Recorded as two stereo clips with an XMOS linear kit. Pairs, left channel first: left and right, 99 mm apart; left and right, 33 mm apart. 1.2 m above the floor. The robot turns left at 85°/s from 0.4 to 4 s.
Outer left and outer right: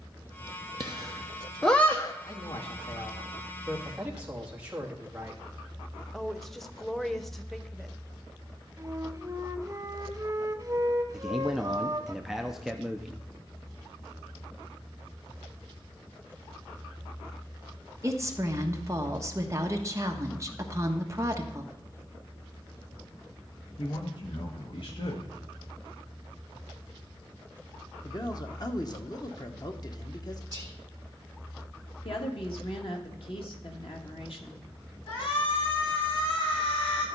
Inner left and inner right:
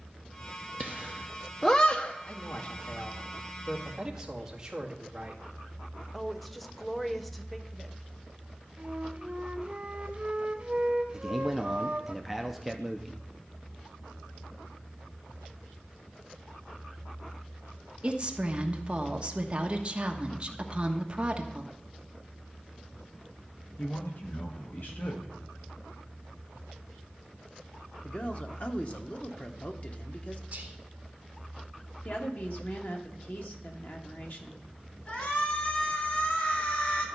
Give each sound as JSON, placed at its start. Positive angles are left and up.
{"t": 0.8, "sound": "laughter", "side_deg": -50, "distance_m": 0.8}
{"t": 2.2, "sound": "a man speaking", "azimuth_deg": 135, "distance_m": 1.8}
{"t": 6.1, "sound": "a woman speaking", "side_deg": 5, "distance_m": 0.7}
{"t": 8.8, "sound": "a flute", "side_deg": -35, "distance_m": 0.8}
{"t": 11.1, "sound": "a man speaking", "side_deg": -5, "distance_m": 0.7}
{"t": 18.0, "sound": "a woman speaking", "side_deg": -30, "distance_m": 1.1}
{"t": 23.8, "sound": "a man speaking", "side_deg": 65, "distance_m": 1.3}
{"t": 28.0, "sound": "a man speaking", "side_deg": 45, "distance_m": 0.9}
{"t": 30.5, "sound": "whispering", "side_deg": -40, "distance_m": 2.0}
{"t": 32.0, "sound": "a woman speaking", "side_deg": 65, "distance_m": 1.7}
{"t": 35.1, "sound": "a shout", "side_deg": 60, "distance_m": 5.0}